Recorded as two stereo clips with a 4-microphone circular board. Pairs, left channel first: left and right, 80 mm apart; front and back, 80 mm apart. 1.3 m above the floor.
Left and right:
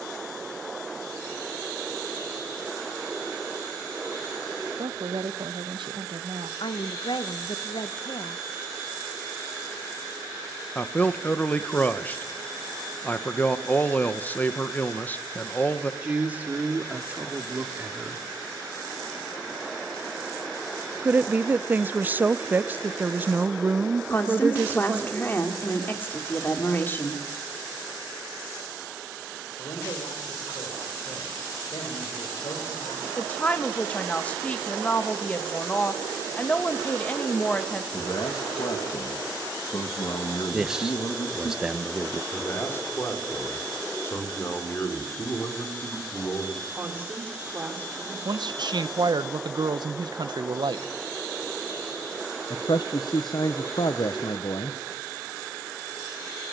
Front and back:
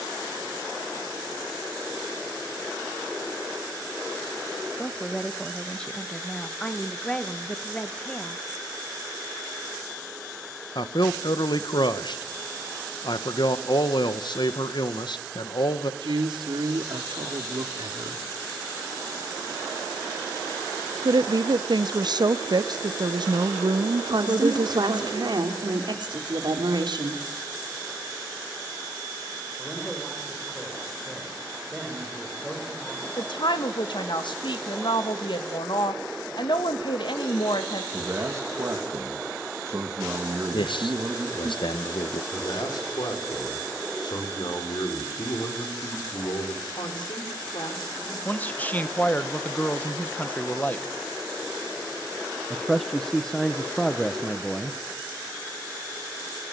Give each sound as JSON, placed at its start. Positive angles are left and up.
{"t": 4.8, "sound": "a woman speaking", "azimuth_deg": -80, "distance_m": 1.2}
{"t": 6.6, "sound": "a woman speaking", "azimuth_deg": 80, "distance_m": 1.5}
{"t": 10.8, "sound": "a man speaking", "azimuth_deg": 20, "distance_m": 1.2}
{"t": 16.0, "sound": "a man speaking", "azimuth_deg": -160, "distance_m": 2.5}
{"t": 21.0, "sound": "a woman speaking", "azimuth_deg": -155, "distance_m": 0.6}
{"t": 24.1, "sound": "a woman speaking", "azimuth_deg": 155, "distance_m": 3.0}
{"t": 29.6, "sound": "a man speaking", "azimuth_deg": 85, "distance_m": 4.5}
{"t": 33.1, "sound": "a woman speaking", "azimuth_deg": 20, "distance_m": 2.0}
{"t": 37.9, "sound": "a man speaking", "azimuth_deg": 125, "distance_m": 2.0}
{"t": 40.5, "sound": "a man speaking", "azimuth_deg": -5, "distance_m": 0.8}
{"t": 42.3, "sound": "a man speaking", "azimuth_deg": 30, "distance_m": 4.5}
{"t": 46.7, "sound": "a woman speaking", "azimuth_deg": -20, "distance_m": 4.0}
{"t": 48.2, "sound": "a man speaking", "azimuth_deg": -70, "distance_m": 1.2}
{"t": 52.5, "sound": "a man speaking", "azimuth_deg": 85, "distance_m": 0.9}